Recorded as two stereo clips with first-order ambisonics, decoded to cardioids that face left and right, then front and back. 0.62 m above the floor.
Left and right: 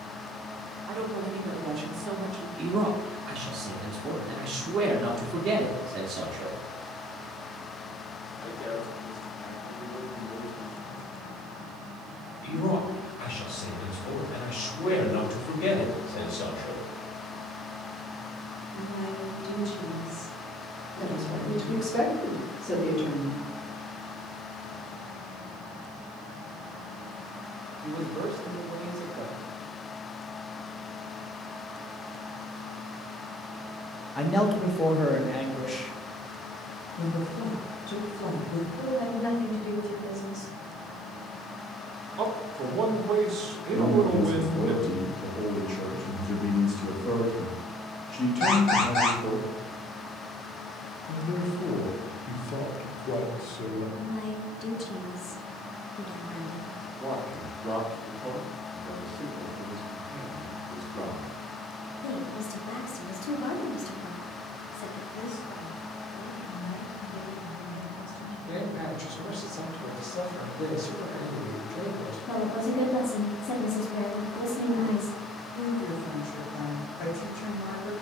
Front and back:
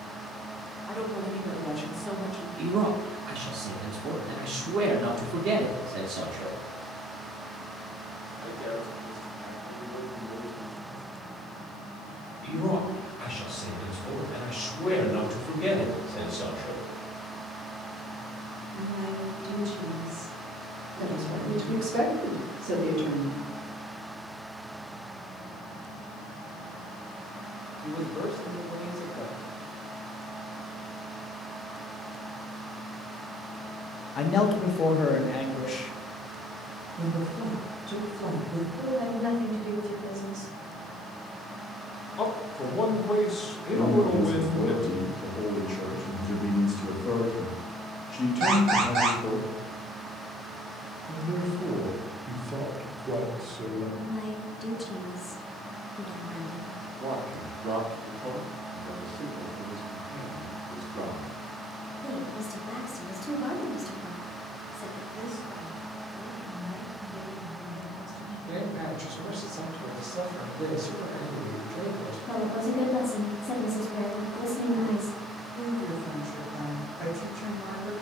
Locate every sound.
0.9 s a woman speaking: 90° right, 0.8 m
2.6 s a man speaking: 160° right, 1.0 m
8.4 s a man speaking: 115° left, 1.9 m
12.4 s a man speaking: 100° left, 2.5 m
18.7 s a woman speaking: 135° left, 1.7 m
21.0 s a woman speaking: 155° left, 1.8 m
27.8 s a man speaking: 65° right, 0.9 m
34.1 s a man speaking: 25° left, 0.6 m
37.0 s a woman speaking: 110° left, 1.9 m
38.8 s a woman speaking: 145° left, 1.5 m
42.2 s a man speaking: 65° right, 0.8 m
43.7 s a man speaking: 60° left, 1.1 m
48.4 s an alarm: 135° left, 1.1 m
51.1 s a man speaking: 115° left, 1.0 m
54.0 s a woman speaking: 75° left, 0.5 m
57.0 s a man speaking: 175° left, 1.1 m
62.0 s a woman speaking: 85° left, 0.9 m
65.1 s a woman speaking: 90° left, 2 m
68.5 s a man speaking: 135° left, 1.8 m
72.3 s a woman speaking: 65° left, 1.3 m
75.5 s a woman speaking: 120° left, 1.5 m